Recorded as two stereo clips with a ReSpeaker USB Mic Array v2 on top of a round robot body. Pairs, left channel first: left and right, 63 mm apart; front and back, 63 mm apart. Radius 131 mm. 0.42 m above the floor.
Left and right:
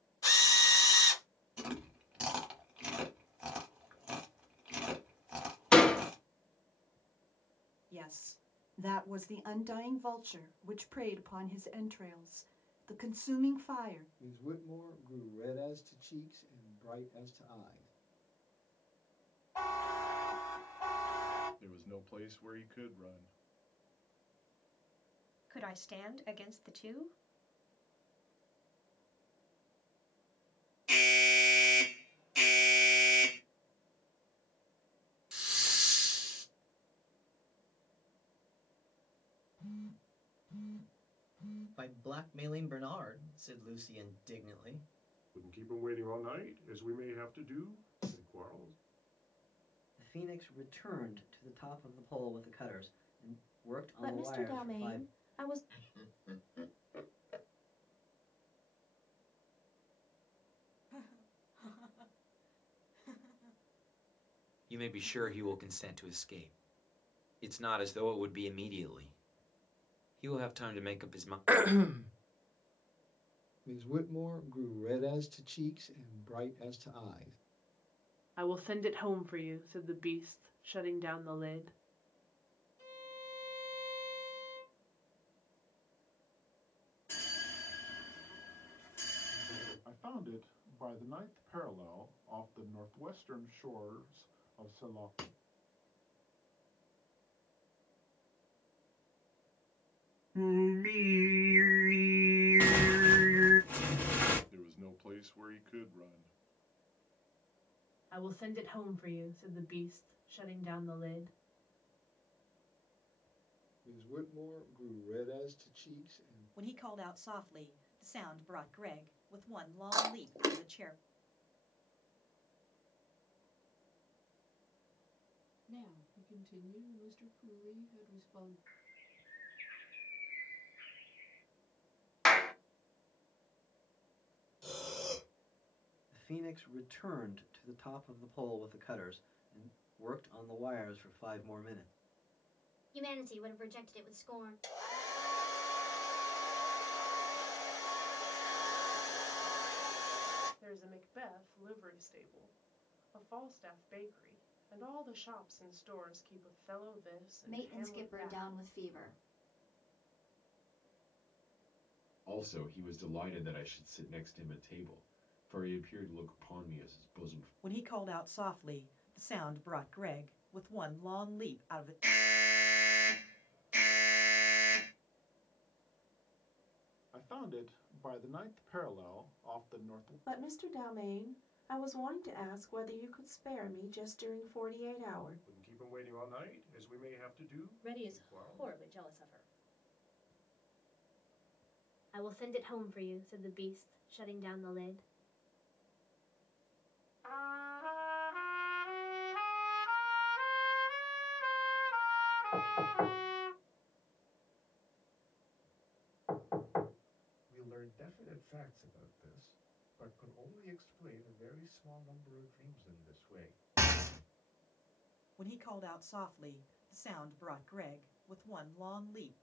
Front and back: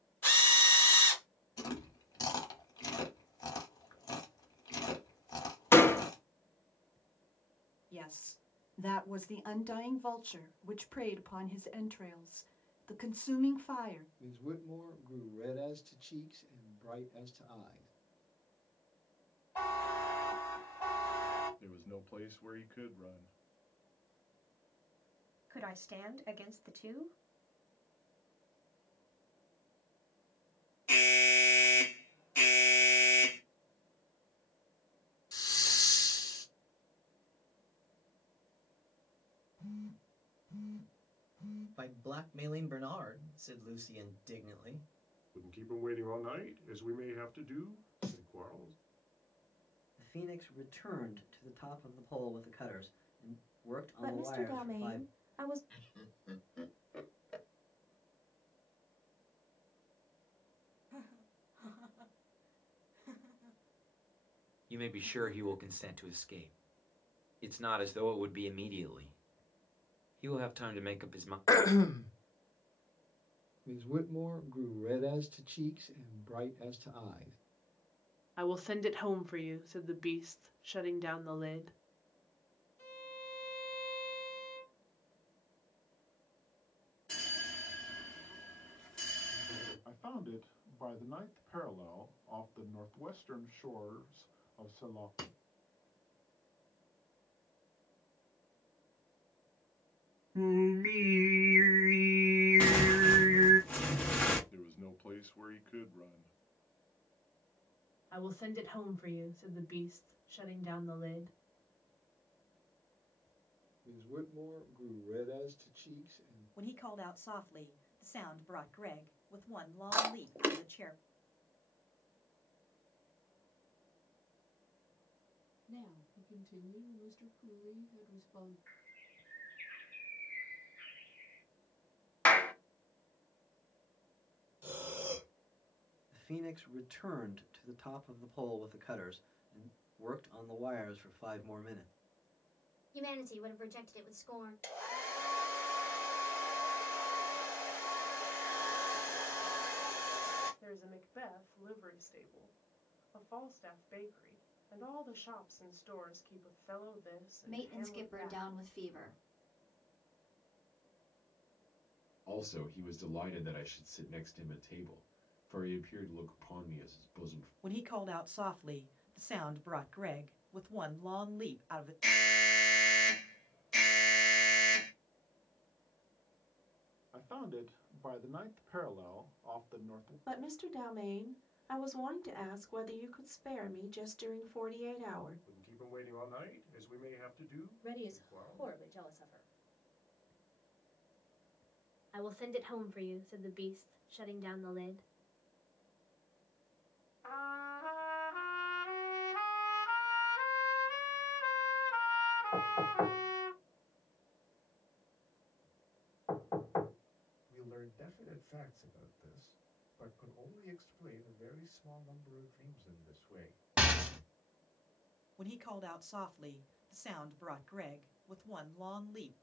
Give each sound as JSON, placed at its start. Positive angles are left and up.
{"t": 0.2, "sound": "a drill", "azimuth_deg": 55, "distance_m": 1.7}
{"t": 1.6, "sound": "chewing", "azimuth_deg": -15, "distance_m": 0.7}
{"t": 5.7, "sound": "a door slam", "azimuth_deg": 20, "distance_m": 0.7}
{"t": 7.9, "sound": "a woman speaking", "azimuth_deg": -50, "distance_m": 1.0}
{"t": 14.2, "sound": "a man speaking", "azimuth_deg": 80, "distance_m": 1.0}
{"t": 19.6, "sound": "a buzzer", "azimuth_deg": 55, "distance_m": 2.0}
{"t": 21.6, "sound": "a man speaking", "azimuth_deg": 30, "distance_m": 0.8}
{"t": 25.5, "sound": "a woman speaking", "azimuth_deg": -170, "distance_m": 1.0}
{"t": 30.9, "sound": "an alarm", "azimuth_deg": -10, "distance_m": 1.6}
{"t": 35.3, "sound": "a hiss", "azimuth_deg": -10, "distance_m": 0.8}
{"t": 39.6, "sound": "a phone buzzing", "azimuth_deg": 25, "distance_m": 1.9}
{"t": 41.8, "sound": "a man speaking", "azimuth_deg": -155, "distance_m": 0.9}
{"t": 45.4, "sound": "a man speaking", "azimuth_deg": -120, "distance_m": 1.4}
{"t": 48.0, "sound": "a snare drum", "azimuth_deg": 65, "distance_m": 1.5}
{"t": 50.0, "sound": "a man speaking", "azimuth_deg": 40, "distance_m": 1.3}
{"t": 54.0, "sound": "a woman speaking", "azimuth_deg": 160, "distance_m": 0.9}
{"t": 55.7, "sound": "laughter", "azimuth_deg": 65, "distance_m": 1.1}
{"t": 60.9, "sound": "laughter", "azimuth_deg": 150, "distance_m": 1.4}
{"t": 64.7, "sound": "a man speaking", "azimuth_deg": -160, "distance_m": 0.8}
{"t": 71.5, "sound": "throat clearing", "azimuth_deg": -25, "distance_m": 0.6}
{"t": 73.7, "sound": "a man speaking", "azimuth_deg": 170, "distance_m": 0.9}
{"t": 78.4, "sound": "a woman speaking", "azimuth_deg": -95, "distance_m": 0.8}
{"t": 82.8, "sound": "a violin", "azimuth_deg": 55, "distance_m": 2.0}
{"t": 87.1, "sound": "a bell", "azimuth_deg": 70, "distance_m": 1.5}
{"t": 89.8, "sound": "a man speaking", "azimuth_deg": -50, "distance_m": 1.4}
{"t": 95.2, "sound": "breaking glass", "azimuth_deg": 15, "distance_m": 1.7}
{"t": 100.3, "sound": "singing", "azimuth_deg": -145, "distance_m": 0.6}
{"t": 102.6, "sound": "tearing paper", "azimuth_deg": 50, "distance_m": 1.5}
{"t": 104.5, "sound": "a man speaking", "azimuth_deg": -25, "distance_m": 0.8}
{"t": 108.1, "sound": "a woman speaking", "azimuth_deg": 40, "distance_m": 2.0}
{"t": 113.8, "sound": "a man speaking", "azimuth_deg": 155, "distance_m": 1.5}
{"t": 116.6, "sound": "a man speaking", "azimuth_deg": -15, "distance_m": 0.9}
{"t": 119.9, "sound": "chewing", "azimuth_deg": -120, "distance_m": 0.5}
{"t": 125.7, "sound": "a woman speaking", "azimuth_deg": 0, "distance_m": 1.9}
{"t": 128.7, "sound": "a bird", "azimuth_deg": 65, "distance_m": 1.5}
{"t": 132.2, "sound": "a clap", "azimuth_deg": 15, "distance_m": 0.8}
{"t": 134.6, "sound": "breathing", "azimuth_deg": 170, "distance_m": 0.9}
{"t": 136.1, "sound": "a man speaking", "azimuth_deg": 120, "distance_m": 0.9}
{"t": 142.9, "sound": "a woman speaking", "azimuth_deg": 20, "distance_m": 2.0}
{"t": 144.6, "sound": "a hair dryer", "azimuth_deg": 55, "distance_m": 1.7}
{"t": 150.6, "sound": "a woman speaking", "azimuth_deg": -25, "distance_m": 1.2}
{"t": 157.5, "sound": "a woman speaking", "azimuth_deg": 75, "distance_m": 1.7}
{"t": 162.3, "sound": "a man speaking", "azimuth_deg": 35, "distance_m": 1.5}
{"t": 167.6, "sound": "a man speaking", "azimuth_deg": 125, "distance_m": 0.8}
{"t": 172.0, "sound": "an alarm", "azimuth_deg": -85, "distance_m": 1.5}
{"t": 177.1, "sound": "a man speaking", "azimuth_deg": 160, "distance_m": 0.9}
{"t": 180.3, "sound": "a woman speaking", "azimuth_deg": 80, "distance_m": 1.5}
{"t": 185.5, "sound": "a man speaking", "azimuth_deg": 10, "distance_m": 2.0}
{"t": 187.8, "sound": "a woman speaking", "azimuth_deg": 15, "distance_m": 1.6}
{"t": 192.1, "sound": "a woman speaking", "azimuth_deg": 120, "distance_m": 1.6}
{"t": 197.2, "sound": "a trumpet", "azimuth_deg": 15, "distance_m": 2.0}
{"t": 202.5, "sound": "knocking", "azimuth_deg": 30, "distance_m": 1.8}
{"t": 207.5, "sound": "a man speaking", "azimuth_deg": 25, "distance_m": 2.0}
{"t": 213.8, "sound": "a rattle", "azimuth_deg": -110, "distance_m": 0.9}
{"t": 215.4, "sound": "a man speaking", "azimuth_deg": 95, "distance_m": 1.0}